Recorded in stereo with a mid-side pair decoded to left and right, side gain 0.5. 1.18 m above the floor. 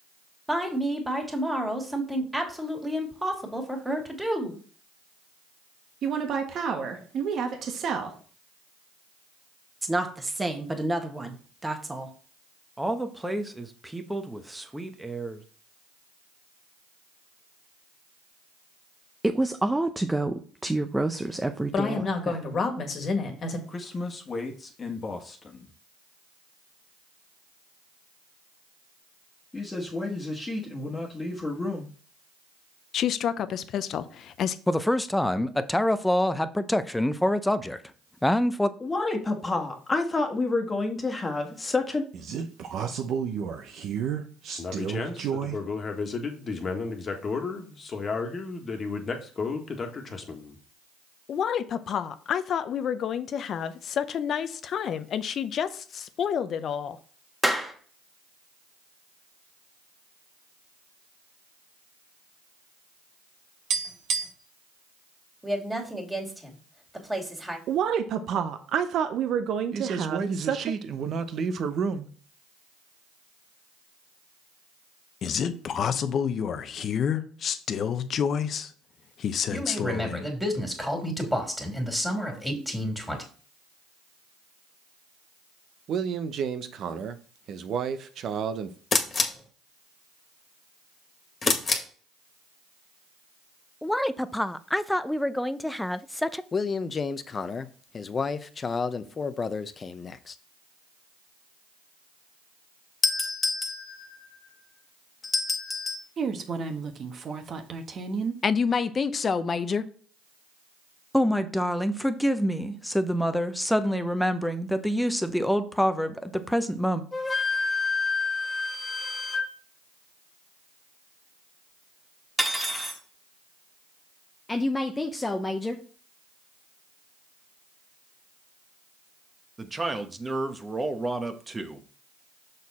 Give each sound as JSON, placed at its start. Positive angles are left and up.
{"t": 0.5, "sound": "a woman speaking", "azimuth_deg": -5, "distance_m": 2.5}
{"t": 6.0, "sound": "a woman speaking", "azimuth_deg": -55, "distance_m": 1.6}
{"t": 9.8, "sound": "a woman speaking", "azimuth_deg": -15, "distance_m": 1.6}
{"t": 12.8, "sound": "a man speaking", "azimuth_deg": -5, "distance_m": 1.1}
{"t": 19.2, "sound": "a woman speaking", "azimuth_deg": -10, "distance_m": 0.5}
{"t": 21.7, "sound": "a woman speaking", "azimuth_deg": 45, "distance_m": 1.7}
{"t": 23.7, "sound": "a man speaking", "azimuth_deg": 35, "distance_m": 1.4}
{"t": 29.5, "sound": "a man speaking", "azimuth_deg": 20, "distance_m": 1.5}
{"t": 32.9, "sound": "a woman speaking", "azimuth_deg": 60, "distance_m": 0.5}
{"t": 34.7, "sound": "a man speaking", "azimuth_deg": 10, "distance_m": 0.6}
{"t": 38.8, "sound": "a woman speaking", "azimuth_deg": 25, "distance_m": 1.5}
{"t": 42.1, "sound": "a man speaking", "azimuth_deg": -60, "distance_m": 0.7}
{"t": 44.6, "sound": "a man speaking", "azimuth_deg": 40, "distance_m": 1.6}
{"t": 51.3, "sound": "a woman speaking", "azimuth_deg": 55, "distance_m": 0.6}
{"t": 57.4, "sound": "a clap", "azimuth_deg": -5, "distance_m": 1.6}
{"t": 63.7, "sound": "tapping", "azimuth_deg": -70, "distance_m": 2.5}
{"t": 65.4, "sound": "a woman speaking", "azimuth_deg": -10, "distance_m": 2.5}
{"t": 67.7, "sound": "a woman speaking", "azimuth_deg": -65, "distance_m": 0.6}
{"t": 69.7, "sound": "a man speaking", "azimuth_deg": -50, "distance_m": 0.9}
{"t": 75.2, "sound": "a man speaking", "azimuth_deg": 55, "distance_m": 0.8}
{"t": 79.5, "sound": "a man speaking", "azimuth_deg": 0, "distance_m": 2.5}
{"t": 85.9, "sound": "a man speaking", "azimuth_deg": -60, "distance_m": 0.8}
{"t": 88.9, "sound": "a camera shutter", "azimuth_deg": 40, "distance_m": 1.8}
{"t": 93.8, "sound": "a woman speaking", "azimuth_deg": 5, "distance_m": 0.5}
{"t": 96.5, "sound": "a man speaking", "azimuth_deg": 35, "distance_m": 0.6}
{"t": 103.0, "sound": "a doorbell", "azimuth_deg": 25, "distance_m": 1.5}
{"t": 106.2, "sound": "a woman speaking", "azimuth_deg": -45, "distance_m": 1.2}
{"t": 108.4, "sound": "a woman speaking", "azimuth_deg": 35, "distance_m": 0.6}
{"t": 111.1, "sound": "a woman speaking", "azimuth_deg": 5, "distance_m": 0.8}
{"t": 117.1, "sound": "a flute", "azimuth_deg": 20, "distance_m": 1.2}
{"t": 122.4, "sound": "cutlery clinking", "azimuth_deg": -5, "distance_m": 1.5}
{"t": 124.5, "sound": "a woman speaking", "azimuth_deg": 20, "distance_m": 0.7}
{"t": 129.6, "sound": "a man speaking", "azimuth_deg": -20, "distance_m": 1.0}